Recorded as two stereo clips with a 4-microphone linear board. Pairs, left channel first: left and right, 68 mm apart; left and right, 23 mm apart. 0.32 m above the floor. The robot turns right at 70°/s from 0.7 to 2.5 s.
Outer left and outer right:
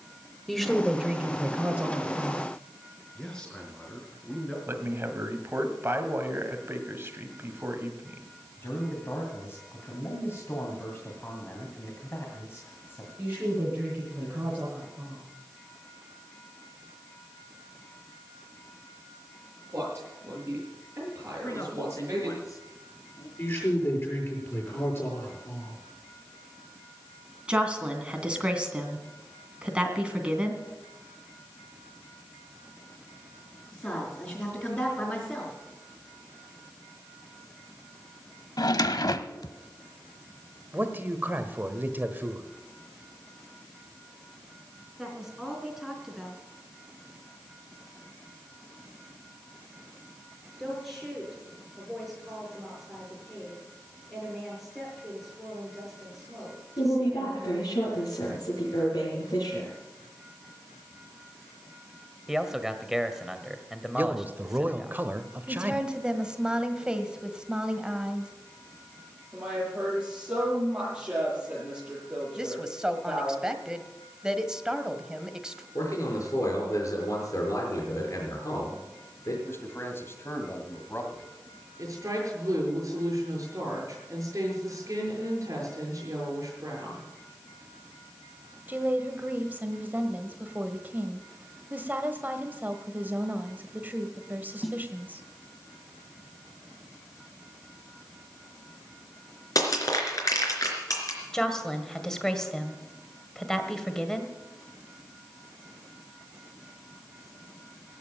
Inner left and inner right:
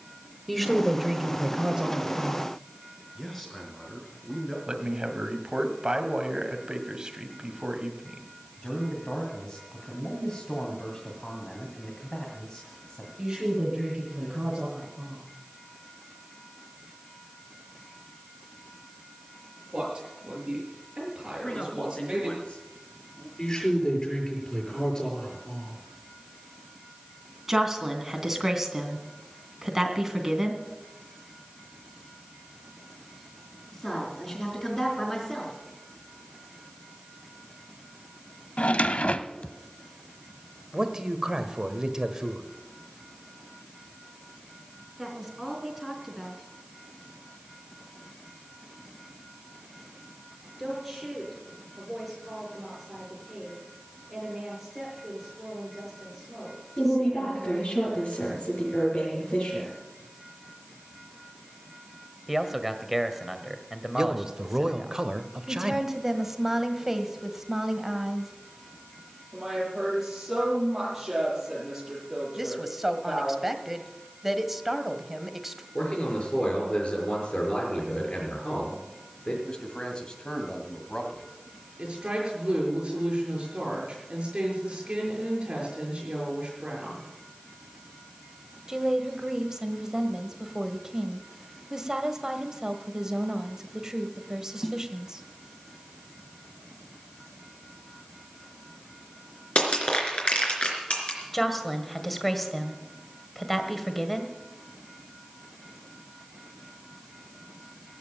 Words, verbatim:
Usually they drink and play cards all night long. Yes, I muttered. We know. Let me have a report by wire at Baker Street before evening. During the darkness, a tremendous storm burst upon them, and the combatants said, usually they drink and play cards all night long. What? When the Empire was once invaded? Usually they drink and play cards all night long. Jocelyn had disgraced them. Could that be forgiven? Besides, I should have to come back by myself. What do you cry for, little fool? That was all they talked about. Don't shoot, a voice called from outside the cave, and a man stepped through the swirling dust and smoke. He will be back very shortly, sir, said the urbane Fisher. He also got the garrison under and demolished it was the, the royal citadel. Color of China. He turned to them a smiling face with smiling eyes. Whom I have heard so much of, said Mister Filcher. This was so wow. unexpected that it startled him extremely. Working on the soil that is at once their livelihood and their home, they... Mister Francis turned on him abruptly. It strikes blue with solution of starch and stains the skin and intestines yellowish brown. She laid her griefs and resentments before the king, who satisfied himself with his own eyes of the truth of her suspicions. Jocelyn had disgraced them. Could that be forgiven?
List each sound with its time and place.
0.5 s a woman speaking: 5° left (ahead or behind), 1.4 m; by 2.5 s 25° right (ahead or behind), 1.4 m
3.1 s a man speaking: 15° left (ahead or behind), 4.5 m
4.7 s a man speaking: 35° right (ahead or behind), 1.8 m
8.6 s a man speaking: 35° left (ahead or behind), 2.5 m
13.2 s a woman speaking: 25° right (ahead or behind), 10 m
19.7 s a man speaking: 40° right (ahead or behind), 8 m
21.4 s a man speaking: 55° left (ahead or behind), 4 m
23.4 s a woman speaking: 35° left (ahead or behind), 6.5 m
27.5 s a woman speaking: 15° right (ahead or behind), 2.5 m
33.7 s a woman speaking: 30° left (ahead or behind), 4 m
38.6 s a drawer: 70° left (ahead or behind), 0.7 m
40.7 s a man speaking: 30° right (ahead or behind), 1.2 m
45.0 s a woman speaking: 5° right (ahead or behind), 3.5 m
50.6 s a woman speaking: centre (ahead or behind), 7 m
56.8 s a woman speaking: 75° left (ahead or behind), 6 m
62.3 s a man speaking: 5° right (ahead or behind), 1.2 m
64.0 s a man speaking: 30° right (ahead or behind), 0.9 m
65.5 s a woman speaking: 15° right (ahead or behind), 1.6 m
69.3 s a woman speaking: 15° right (ahead or behind), 8.5 m
72.4 s a woman speaking: 10° right (ahead or behind), 1.4 m
75.8 s a man speaking: 55° left (ahead or behind), 5 m
79.5 s a man speaking: 35° left (ahead or behind), 2 m
81.8 s a woman speaking: 50° right (ahead or behind), 7 m
88.7 s a woman speaking: 25° right (ahead or behind), 1.3 m
94.6 s a snare drum: centre (ahead or behind), 1.5 m
99.5 s crushing: 60° left (ahead or behind), 3.5 m
101.3 s a woman speaking: 5° left (ahead or behind), 1.8 m